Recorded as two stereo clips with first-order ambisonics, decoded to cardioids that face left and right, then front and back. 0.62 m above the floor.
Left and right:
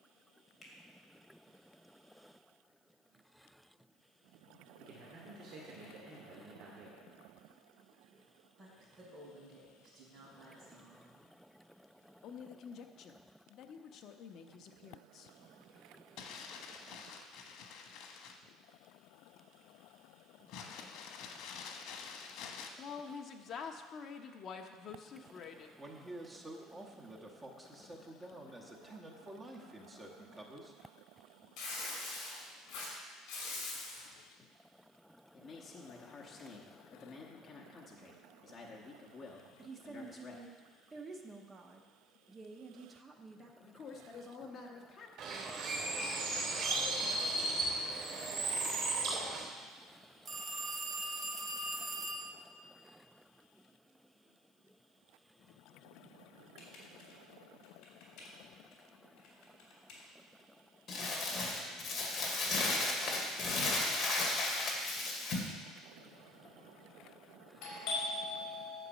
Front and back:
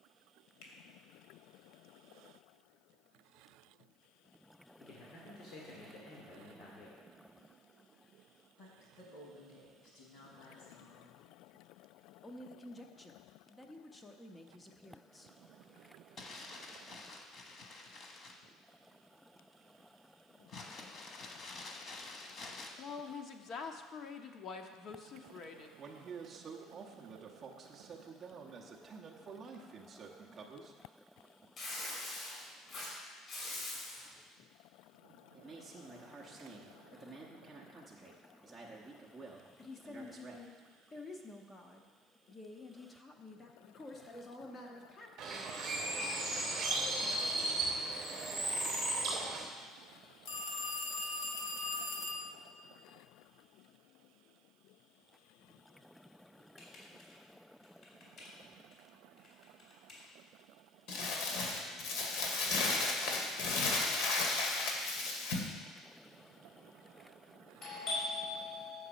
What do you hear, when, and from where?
0.6 s a finger snap: 10° left, 2.5 m
4.8 s a man speaking: 50° right, 2 m
8.6 s a woman speaking: 30° right, 4.5 m
12.2 s a woman speaking: 75° left, 0.7 m
16.2 s crumpling: 60° left, 1.1 m
22.8 s a woman speaking: 45° left, 0.9 m
25.8 s a man speaking: 145° right, 1.0 m
31.6 s tearing paper: 55° left, 5 m
35.3 s a man speaking: 105° left, 1.0 m
39.6 s a woman speaking: 50° right, 0.9 m
43.6 s a man speaking: 50° left, 1.3 m
45.2 s a bird: 120° right, 2.5 m
50.2 s a phone ringing: 25° right, 1.6 m
56.6 s typing on a keyboard: 50° left, 3 m
60.9 s crumpling: 25° left, 1.9 m
67.6 s a doorbell: 55° left, 5 m